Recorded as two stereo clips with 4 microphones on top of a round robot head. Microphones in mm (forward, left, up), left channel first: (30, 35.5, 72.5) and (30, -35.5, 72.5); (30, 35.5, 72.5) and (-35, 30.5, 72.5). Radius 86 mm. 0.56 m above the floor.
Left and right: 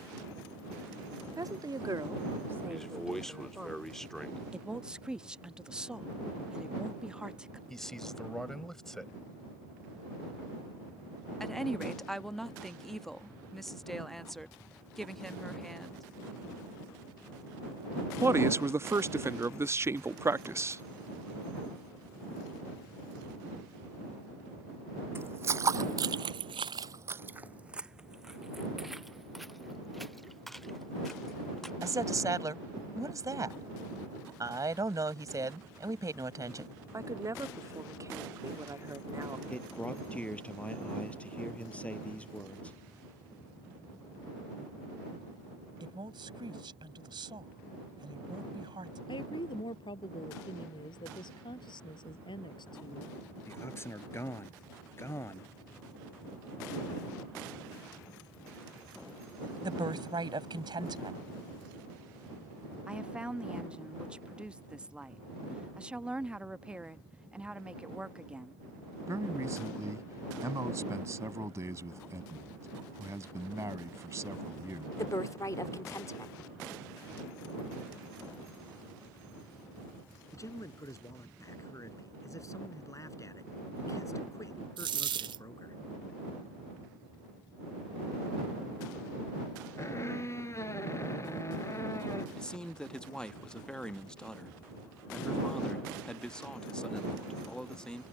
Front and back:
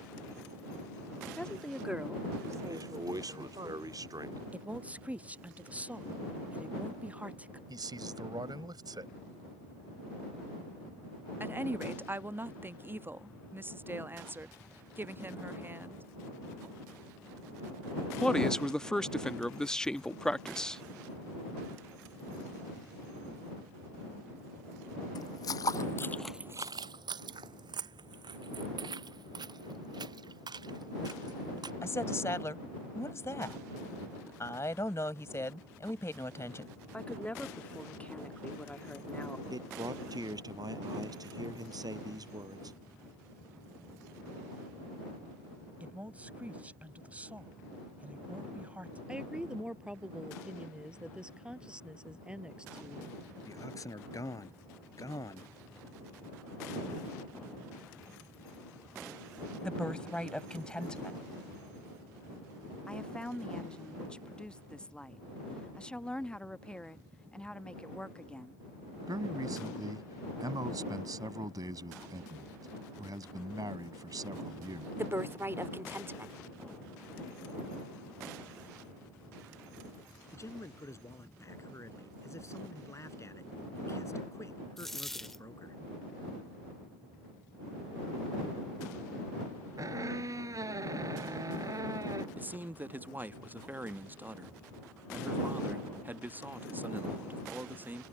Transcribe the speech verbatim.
Presently a girl, say... His voice was very strange. It won't screech under the saw, and it won't be hard to... He seizes the rod and lifts it. At any rate, I will not think evil, Missus Dale answered, giving him her hand. Claudius was the first defender of this shameful practice. I said to Sadler, "What is that?" "I don't know," he said, and we paid no attention. I could never perform mechanically what I heard now. It brought tears to my eyes to hear him say these words. It won't screech under the saw, and it won't be hard to... I agree the more probable opinion is that this consciousness is annexed to... The oxen are gone. Gone. The birthright of contentment. I have found the engine which produced this light. I shall learn how to repair it and how to make it work again. Very recently, Emma spent several days with Edmund, who has been married for several years. The birthright of contentment. The gentleman put his wallet back hurriedly, as if someone had laughed at it. He cast a quick, hurt look at his broker. It seemed that his wife was a ferryman's daughter, and her father had besought his son-in-law to follow the same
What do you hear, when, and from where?
1.4 s a woman speaking: 65° right; by 3.7 s 175° right
2.7 s a man speaking: 175° left
4.5 s a woman speaking: 150° right
7.7 s a man speaking: 175° left
11.4 s a woman speaking: 175° left
18.2 s a man speaking: 70° right
25.1 s footsteps: 30° right; by 31.7 s 175° left
31.8 s a woman speaking: 50° right
36.9 s a woman speaking: 60° right
39.5 s a man speaking: 165° left
45.8 s a woman speaking: 105° right
49.1 s a woman speaking: 110° left
53.5 s a man speaking: 35° left
59.6 s a woman speaking: 75° right
62.9 s a woman speaking: 40° right
69.1 s a man speaking: 145° right
75.0 s a woman speaking: 135° left
80.3 s a man speaking: 45° left
84.8 s a dropped coin: 85° right
89.8 s a squeak: 150° left
92.4 s a man speaking: 160° left